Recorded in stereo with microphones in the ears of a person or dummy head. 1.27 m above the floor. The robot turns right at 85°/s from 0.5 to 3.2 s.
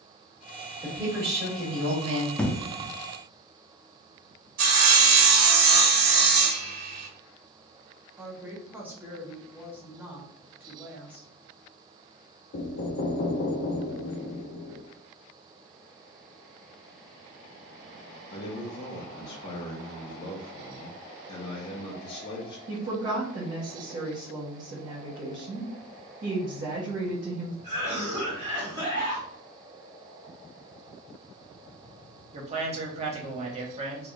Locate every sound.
0.8 s a woman speaking: 175° left, 1.4 m; by 2.3 s 60° right, 1.4 m
2.4 s an explosion: 5° left (ahead or behind), 0.8 m; by 2.9 s 35° left (ahead or behind), 0.8 m
4.6 s sawing: 55° right (ahead or behind), 1.6 m
8.2 s a woman speaking: 10° right (ahead or behind), 1.1 m
12.5 s knocking: 45° left (ahead or behind), 0.6 m
18.3 s a man speaking: 35° left (ahead or behind), 0.8 m
22.7 s a woman speaking: 40° right (ahead or behind), 1.0 m
27.6 s a cough: 35° right (ahead or behind), 1.4 m
32.3 s a man speaking: 35° right (ahead or behind), 1.0 m